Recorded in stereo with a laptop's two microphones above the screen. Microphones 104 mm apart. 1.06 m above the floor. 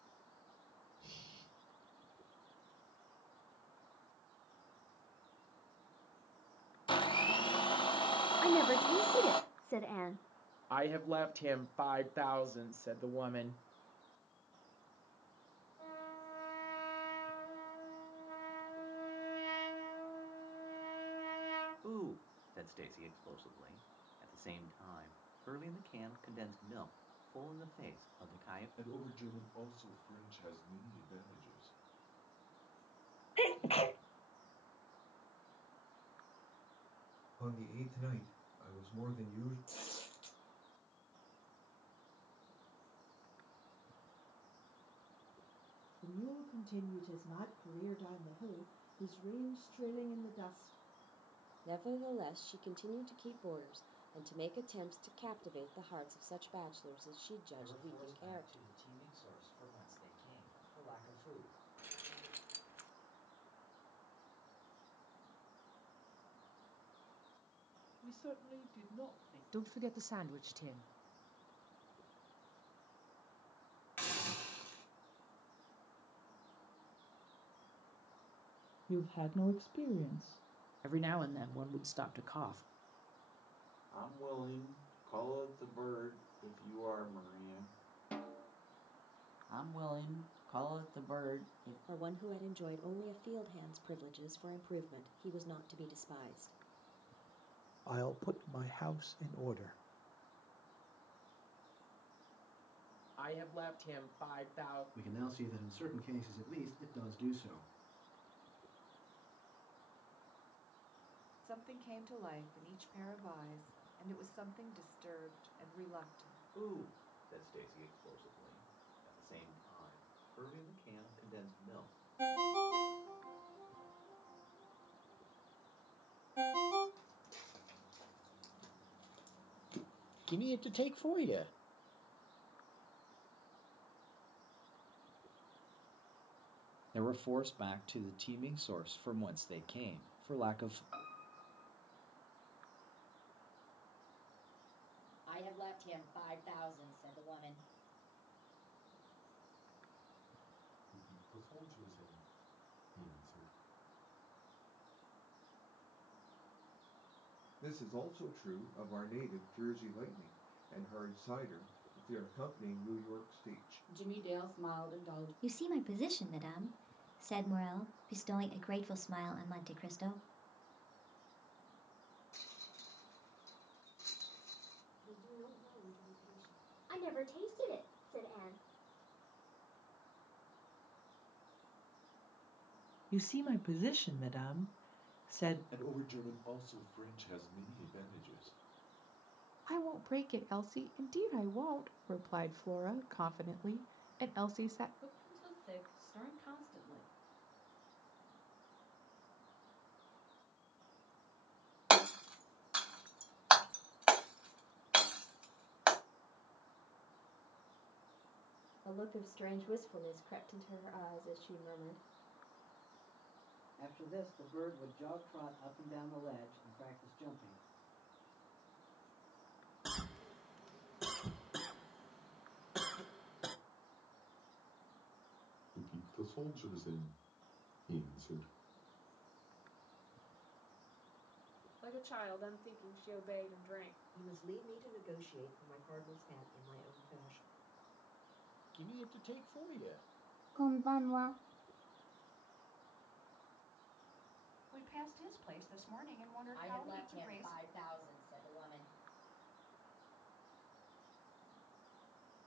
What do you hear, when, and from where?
1.0 s breathing: 50° left (ahead or behind), 3.5 m
6.9 s a blender: 50° left (ahead or behind), 0.8 m
8.4 s a woman speaking: 20° left (ahead or behind), 0.6 m
10.7 s a woman speaking: 20° right (ahead or behind), 0.8 m
15.8 s a trumpet: 35° left (ahead or behind), 4.5 m
21.8 s a man speaking: 20° right (ahead or behind), 1.3 m
28.8 s a man speaking: 60° left (ahead or behind), 2 m
33.4 s a sneeze: 70° left (ahead or behind), 0.6 m
37.4 s a man speaking: 10° left (ahead or behind), 3.5 m
39.7 s tearing paper: 60° left (ahead or behind), 1.9 m
46.0 s a woman speaking: 50° left (ahead or behind), 1.2 m
51.6 s a woman speaking: 55° right (ahead or behind), 0.9 m
57.6 s a man speaking: 50° left (ahead or behind), 4.5 m
61.8 s keys jangling: 25° right (ahead or behind), 0.5 m
68.0 s a woman speaking: 5° left (ahead or behind), 2 m
69.5 s a woman speaking: 35° right (ahead or behind), 0.6 m
74.0 s a hiss: 20° left (ahead or behind), 1.9 m
78.9 s a woman speaking: 75° left (ahead or behind), 0.5 m
80.8 s a man speaking: 35° right (ahead or behind), 0.9 m
83.9 s a man speaking: 35° left (ahead or behind), 3.5 m
88.1 s a snare drum: 10° left (ahead or behind), 0.7 m
89.5 s a man speaking: 50° right (ahead or behind), 1.2 m
91.9 s a woman speaking: 60° right (ahead or behind), 0.8 m
97.9 s a man speaking: 35° left (ahead or behind), 0.6 m
103.2 s a woman speaking: 25° left (ahead or behind), 1.8 m
105.0 s a man speaking: 15° right (ahead or behind), 2 m
111.4 s a woman speaking: 10° right (ahead or behind), 1.8 m
116.5 s a man speaking: 40° left (ahead or behind), 3.5 m
122.2 s a ringtone: 20° right (ahead or behind), 0.7 m
127.0 s footsteps: 30° left (ahead or behind), 3 m; by 130.8 s 60° left (ahead or behind), 2.0 m
130.3 s a man speaking: 55° left (ahead or behind), 0.6 m
136.9 s a man speaking: 60° right (ahead or behind), 0.6 m
140.9 s a piano: 5° right (ahead or behind), 1.3 m
145.3 s a woman speaking: 85° left, 2 m
150.9 s a man speaking: 35° left (ahead or behind), 4 m
157.6 s a man speaking: 35° left (ahead or behind), 1.3 m
163.9 s a woman speaking: 60° left (ahead or behind), 2.5 m
165.4 s a woman speaking: 5° left (ahead or behind), 1.6 m
172.3 s a rattle: 30° left (ahead or behind), 1.5 m
175.0 s a woman speaking: 30° left (ahead or behind), 4 m
176.9 s a woman speaking: 40° left (ahead or behind), 3 m
183.1 s a woman speaking: 20° left (ahead or behind), 1.1 m
185.7 s a man speaking: 65° left (ahead or behind), 2.5 m
189.7 s a woman speaking: 35° right (ahead or behind), 0.5 m
195.0 s a woman speaking: 10° right (ahead or behind), 2 m
201.9 s hammering: 10° right (ahead or behind), 1.7 m
208.8 s a woman speaking: 65° left (ahead or behind), 1.9 m
213.8 s a man speaking: 20° left (ahead or behind), 2.5 m
219.8 s a cough: 5° right (ahead or behind), 0.6 m
225.8 s a man speaking: 55° left (ahead or behind), 3 m
231.8 s a woman speaking: 30° left (ahead or behind), 2.5 m
234.1 s a woman speaking: 10° left (ahead or behind), 3 m
238.7 s a man speaking: 65° left (ahead or behind), 1.1 m
240.6 s a woman speaking: 30° right (ahead or behind), 0.7 m
244.7 s a woman speaking: 15° right (ahead or behind), 3 m
246.5 s a woman speaking: 45° left (ahead or behind), 4 m